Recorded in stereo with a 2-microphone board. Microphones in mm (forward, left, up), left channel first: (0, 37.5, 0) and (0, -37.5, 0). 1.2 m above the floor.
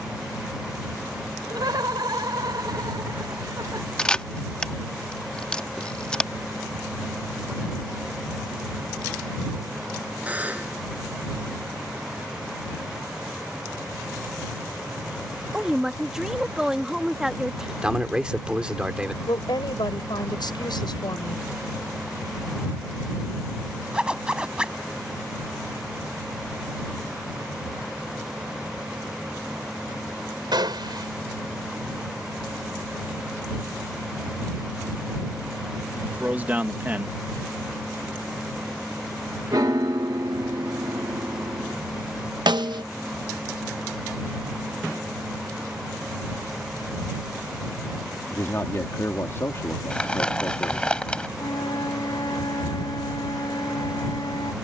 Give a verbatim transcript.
Oh, you mustn't dream of going home without your teeth. Dominant race of Pellucidar, David. Will anybody find excuses for me? Throws down the pen. It is not yet clear what socialism is.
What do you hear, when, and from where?
1.5 s laughter: 65° right (ahead or behind); by 3.9 s 60° right (ahead or behind)
4.0 s a camera shutter: 15° left (ahead or behind)
10.3 s a buzzer: 20° right (ahead or behind)
15.5 s a woman speaking: 10° right (ahead or behind)
17.8 s a man speaking: 15° right (ahead or behind)
19.3 s a woman speaking: 80° left
23.9 s a zipper: 15° right (ahead or behind)
30.5 s a gunshot: 80° right
36.0 s a man speaking: 20° right (ahead or behind)
39.5 s a piano: 60° right (ahead or behind)
42.5 s a snare drum: 80° right
48.3 s a man speaking: 40° left (ahead or behind)
49.9 s crumpling: 15° left (ahead or behind)
51.4 s a flute: 85° left